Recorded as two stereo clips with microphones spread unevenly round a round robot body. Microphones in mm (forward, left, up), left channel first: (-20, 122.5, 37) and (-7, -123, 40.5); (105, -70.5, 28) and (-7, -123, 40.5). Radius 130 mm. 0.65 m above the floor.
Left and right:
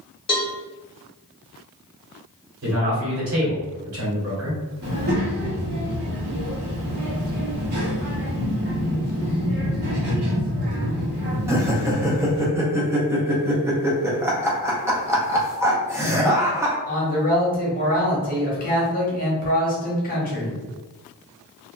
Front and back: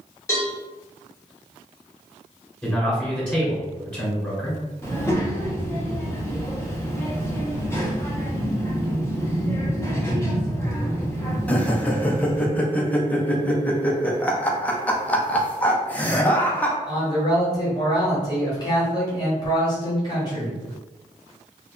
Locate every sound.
0.3 s a cowbell: 50° left, 1.0 m
2.6 s a man speaking: 50° right, 1.4 m
4.8 s a child speaking: 40° right, 1.2 m
11.5 s laughter: 20° right, 0.5 m
16.9 s a man speaking: 55° left, 1.0 m